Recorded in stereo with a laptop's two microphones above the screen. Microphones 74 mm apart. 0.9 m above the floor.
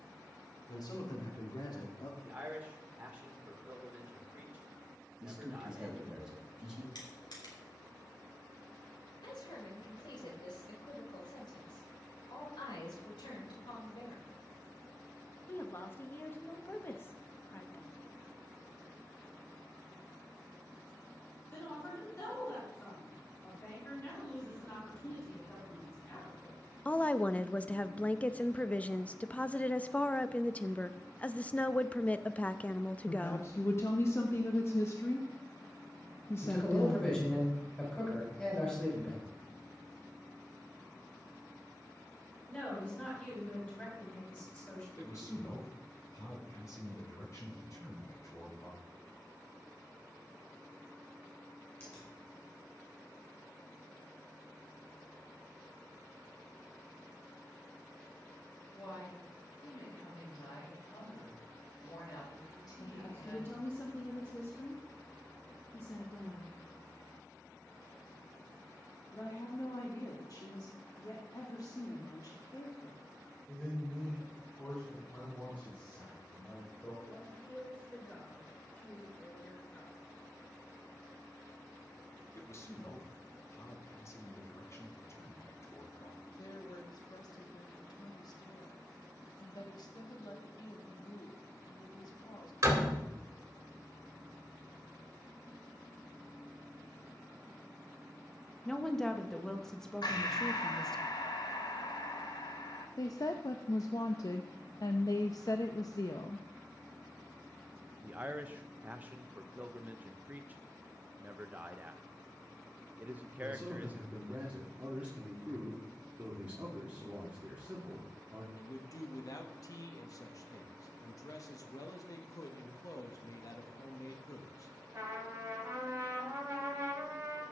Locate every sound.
0.7 s a man speaking: 65° left (ahead or behind), 3 m; by 2.1 s 75° left (ahead or behind), 1.7 m
2.2 s a man speaking: 20° right (ahead or behind), 3 m
5.2 s a man speaking: 10° right (ahead or behind), 5.5 m
7.0 s crushing: 70° left (ahead or behind), 3 m
9.2 s a woman speaking: 80° left, 3.5 m
15.5 s a woman speaking: 30° left (ahead or behind), 0.8 m
21.5 s a woman speaking: 35° left (ahead or behind), 6.5 m
26.9 s a woman speaking: 20° left (ahead or behind), 0.7 m
33.1 s a woman speaking: 35° left (ahead or behind), 0.9 m
36.4 s a man speaking: 15° left (ahead or behind), 4 m
42.5 s a woman speaking: 25° left (ahead or behind), 5 m
45.0 s a man speaking: 45° left (ahead or behind), 3.5 m
51.8 s a finger snap: 30° left (ahead or behind), 6 m
58.7 s a woman speaking: 65° left (ahead or behind), 6.5 m
62.8 s a woman speaking: 35° left (ahead or behind), 1.5 m
69.1 s a woman speaking: 60° left (ahead or behind), 1.6 m
73.5 s a man speaking: 20° left (ahead or behind), 3 m
77.1 s a woman speaking: 25° left (ahead or behind), 2.5 m
82.3 s a man speaking: 40° left (ahead or behind), 2 m
86.3 s a woman speaking: 65° left (ahead or behind), 1.8 m
92.6 s a door slam: 40° right (ahead or behind), 3.5 m
98.7 s a woman speaking: 5° left (ahead or behind), 1.0 m
100.0 s breathing: 70° left (ahead or behind), 1.3 m
103.0 s a woman speaking: 55° left (ahead or behind), 0.6 m
108.0 s a man speaking: 20° right (ahead or behind), 0.6 m
113.4 s a man speaking: 20° right (ahead or behind), 2.0 m
118.5 s a man speaking: 50° left (ahead or behind), 1.2 m
124.9 s a trumpet: 35° right (ahead or behind), 5.5 m